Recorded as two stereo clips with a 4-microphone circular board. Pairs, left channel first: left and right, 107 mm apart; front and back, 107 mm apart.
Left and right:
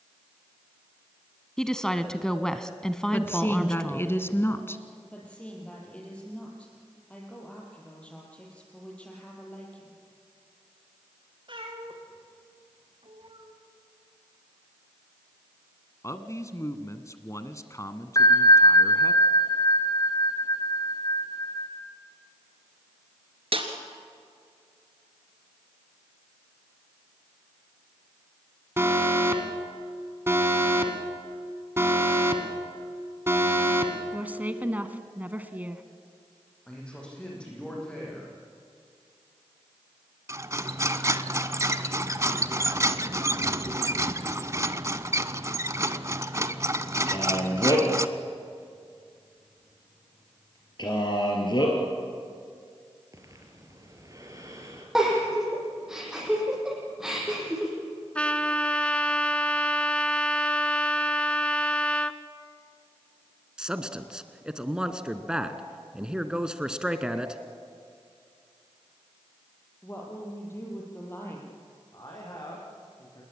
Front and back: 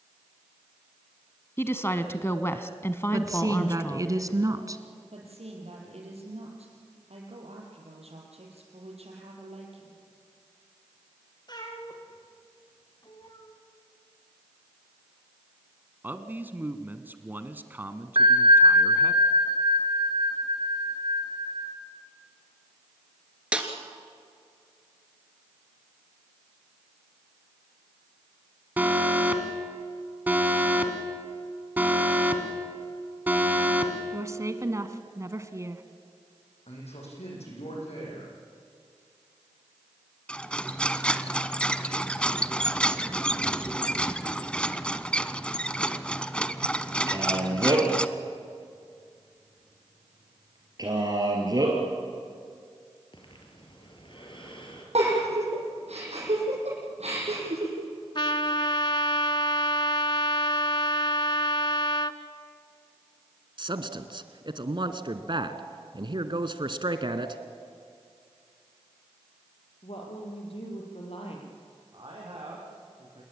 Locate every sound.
1.6 s a woman speaking: 15° left, 1.1 m
3.1 s a woman speaking: 145° left, 1.6 m
5.1 s a woman speaking: 170° left, 6.5 m
11.5 s a cat meowing: 50° right, 4.5 m
16.0 s a man speaking: 125° left, 1.4 m
18.1 s a bell: 145° left, 2 m
23.5 s a snare drum: 100° right, 2.5 m
28.8 s an alarm: 125° right, 2.0 m
34.1 s a woman speaking: 150° right, 1.3 m
36.7 s a man speaking: 10° left, 8.5 m
40.3 s cutlery clinking: 70° right, 0.8 m
47.1 s a man speaking: 130° left, 3.5 m
53.1 s breathing: 35° right, 4 m
55.0 s a giggle: 175° right, 7.5 m
58.1 s a trumpet: 15° left, 0.9 m
63.6 s a man speaking: 170° right, 1.5 m
69.8 s a woman speaking: 25° left, 5.5 m
71.9 s a man speaking: 140° left, 8.5 m